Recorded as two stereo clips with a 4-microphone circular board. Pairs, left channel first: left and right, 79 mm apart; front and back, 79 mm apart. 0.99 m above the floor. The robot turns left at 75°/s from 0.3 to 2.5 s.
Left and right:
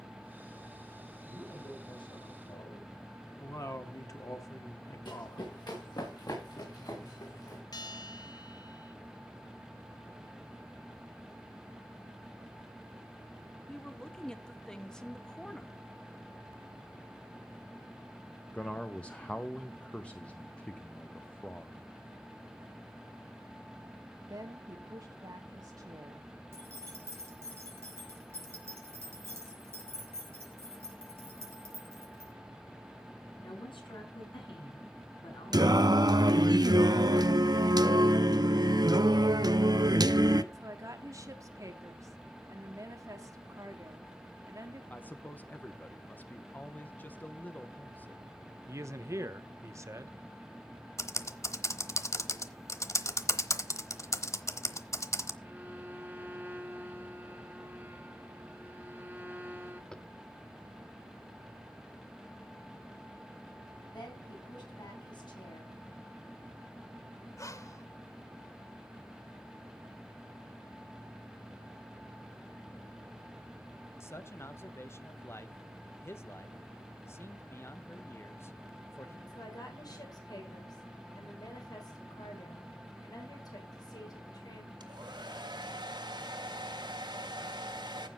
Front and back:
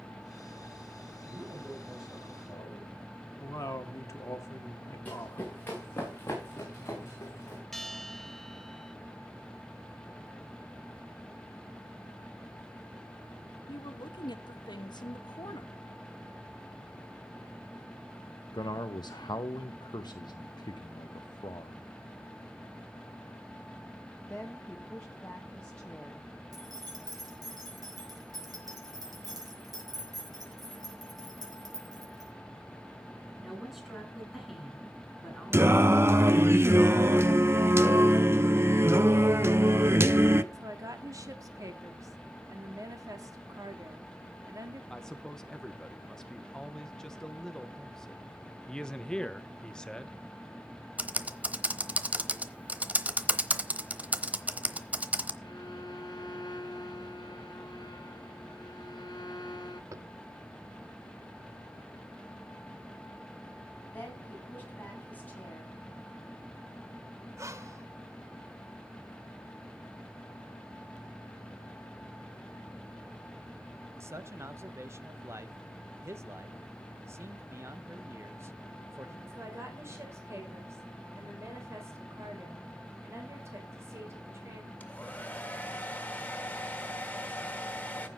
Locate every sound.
1.3 s a man speaking: 155° left, 4.5 m; by 3.0 s 60° left, 4.5 m
3.4 s a woman speaking: 50° left, 2.5 m
5.0 s running footsteps: 65° left, 6.5 m; by 7.6 s 50° left, 6.5 m
7.7 s a bell: 85° left, 0.7 m
13.7 s a woman speaking: 10° left, 1.3 m
18.5 s a man speaking: 15° left, 0.9 m
24.3 s a woman speaking: 70° right, 1.3 m
26.5 s keys jangling: 145° right, 5 m
33.4 s a woman speaking: 90° left, 9.5 m
35.5 s singing: 125° right, 0.7 m
40.5 s a woman speaking: 135° right, 1.6 m
44.9 s a man speaking: 75° left, 0.9 m
48.7 s a man speaking: 75° right, 1.0 m
51.0 s typing on a keyboard: 115° left, 0.9 m
55.4 s a violin: 25° right, 1.3 m
59.9 s tapping: 165° left, 0.7 m
63.9 s a woman speaking: 65° left, 7 m
67.4 s breathing: 135° left, 1.1 m
74.0 s a man speaking: 135° left, 0.8 m
79.3 s a woman speaking: 125° left, 5 m
84.8 s a hair dryer: 70° right, 1.8 m